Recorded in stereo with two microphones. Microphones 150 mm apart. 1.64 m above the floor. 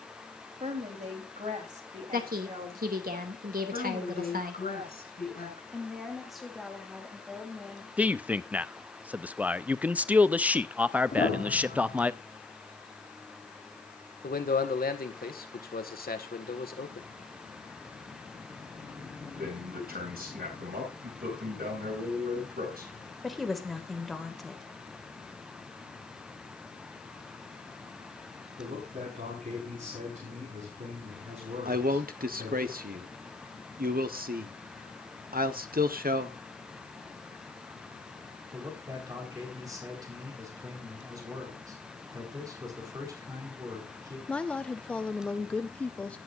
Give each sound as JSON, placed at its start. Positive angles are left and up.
{"t": 0.6, "sound": "a woman speaking", "side_deg": -55, "distance_m": 4.0}
{"t": 2.1, "sound": "a woman speaking", "side_deg": -75, "distance_m": 2.5}
{"t": 3.7, "sound": "a woman speaking", "side_deg": 80, "distance_m": 8.0}
{"t": 5.7, "sound": "a woman speaking", "side_deg": 0, "distance_m": 2.5}
{"t": 8.0, "sound": "a man speaking", "side_deg": -10, "distance_m": 0.5}
{"t": 11.1, "sound": "a piano", "side_deg": 80, "distance_m": 3.5}
{"t": 14.2, "sound": "a man speaking", "side_deg": 80, "distance_m": 1.7}
{"t": 19.4, "sound": "a man speaking", "side_deg": -85, "distance_m": 9.5}
{"t": 23.2, "sound": "a woman speaking", "side_deg": 0, "distance_m": 2.0}
{"t": 28.6, "sound": "a man speaking", "side_deg": -65, "distance_m": 5.0}
{"t": 31.6, "sound": "a man speaking", "side_deg": -75, "distance_m": 1.2}
{"t": 38.5, "sound": "a man speaking", "side_deg": -25, "distance_m": 4.0}
{"t": 44.3, "sound": "a woman speaking", "side_deg": 10, "distance_m": 0.9}